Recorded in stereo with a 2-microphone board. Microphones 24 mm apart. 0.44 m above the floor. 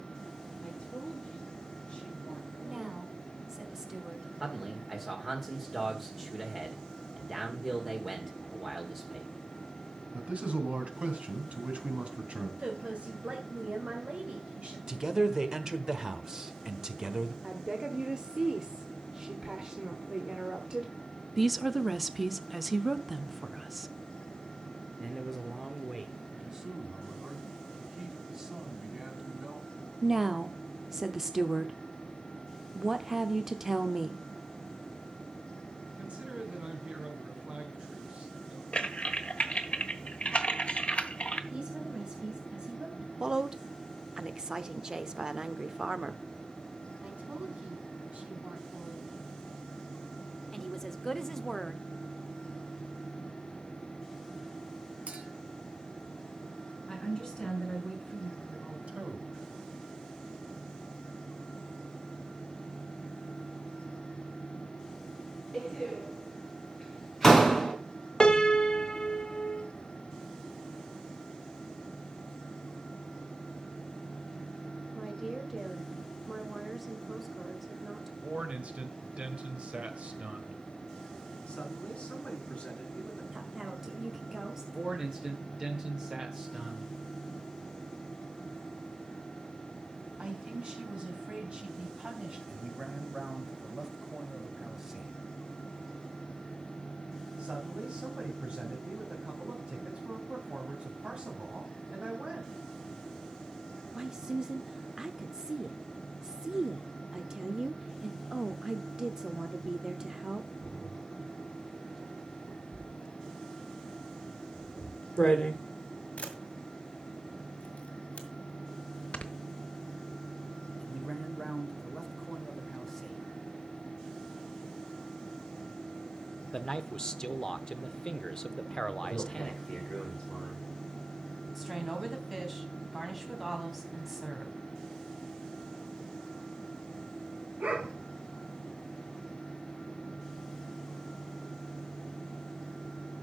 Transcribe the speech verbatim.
I told you she won. Now, said the steward. Suddenly, I saw Hansen's dogs shoot ahead, and downhill they went at the wildest pace. But this is a large question to which we must return. So Percy Blakeney and my lady. Together they entered the house, and together... I beg of you to cease, she passionately interrupted. These are the recipes as he wrote them for us. And it was a long wait. And soon, however, the heat of the sun began to melt. Now, said the steward, what have you to tell me? Consider that I'm here under a flag truce. These are the recipes as he wrote them. Followed an exciting chase by an angry farmer. I told you she weren't following him. And he was as good as his word. I understand that I wait for you. Oh, Toad. They do. My dear Derek, my wires and postcards have not... For an instant, Denton sat stunned. Suddenly, somebody presented me with a... Now, you can go. For an instant, Denton sat stunned. I think she was afraid she'd be punished, and we ran round to the left corner of the Palisade. Suddenly, somebody presented me with a couple of tickets for a performance of Parsifal, and I went. Why, Susan, I could see it. See it, I tell you. And oh, I did so want to be there to help. Ready. We ran round to the left corner of the Palisade. The knife was still locked in the fingers of the paralyzed hand. Strain over the fish, garnish with olives, and serve.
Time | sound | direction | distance
0.6 | a woman speaking | 45° left (ahead or behind) | 7.5 m
2.6 | a woman speaking | 25° right (ahead or behind) | 2.5 m
4.4 | a man speaking | 15° right (ahead or behind) | 1.7 m
10.1 | a man speaking | 70° right (ahead or behind) | 2.5 m
12.6 | a woman speaking | 60° right (ahead or behind) | 2.5 m
14.9 | a man speaking | 30° right (ahead or behind) | 1.3 m
17.4 | a woman speaking | 30° right (ahead or behind) | 1.1 m
21.4 | a woman speaking | 5° right (ahead or behind) | 0.7 m
25.0 | a man speaking | 10° left (ahead or behind) | 1.2 m
26.3 | a man speaking | 30° right (ahead or behind) | 2.5 m
30.0 | a woman speaking | 15° right (ahead or behind) | 0.7 m
36.0 | a man speaking | 70° right (ahead or behind) | 4 m
38.7 | typing on a keyboard | 55° left (ahead or behind) | 1.1 m
41.5 | a woman speaking | 45° right (ahead or behind) | 2.5 m
43.2 | a woman speaking | 35° right (ahead or behind) | 0.9 m
47.0 | a woman speaking | 75° right (ahead or behind) | 3.5 m
50.5 | a woman speaking | 20° left (ahead or behind) | 0.9 m
55.1 | a clink | 80° right | 2.5 m
56.9 | a woman speaking | 30° left (ahead or behind) | 5 m
58.9 | a man speaking | 70° right (ahead or behind) | 2.5 m
65.5 | a door slam | 15° left (ahead or behind) | 4 m
68.2 | a piano | 40° left (ahead or behind) | 0.8 m
74.9 | a woman speaking | 5° right (ahead or behind) | 1.8 m
78.2 | a man speaking | 60° right (ahead or behind) | 1.8 m
81.5 | a man speaking | 50° left (ahead or behind) | 4 m
83.3 | a woman speaking | 25° right (ahead or behind) | 2.5 m
84.7 | a man speaking | 35° right (ahead or behind) | 1.3 m
90.2 | a man speaking | 60° right (ahead or behind) | 3 m
92.5 | a man speaking | 20° right (ahead or behind) | 3 m
97.4 | a man speaking | 50° right (ahead or behind) | 2.5 m
103.9 | a woman speaking | 30° right (ahead or behind) | 0.8 m
110.6 | a splash | 20° left (ahead or behind) | 5 m
112.7 | writing | 45° left (ahead or behind) | 1.6 m
116.2 | a camera shutter | 70° left (ahead or behind) | 1.9 m
119.1 | snoring | 65° left (ahead or behind) | 1.0 m
120.8 | a man speaking | 15° left (ahead or behind) | 2 m
126.5 | a man speaking | 30° left (ahead or behind) | 0.8 m
129.0 | a man speaking | 45° left (ahead or behind) | 7.5 m
131.6 | a woman speaking | 5° right (ahead or behind) | 3 m
137.6 | a dog barking | 90° right | 3 m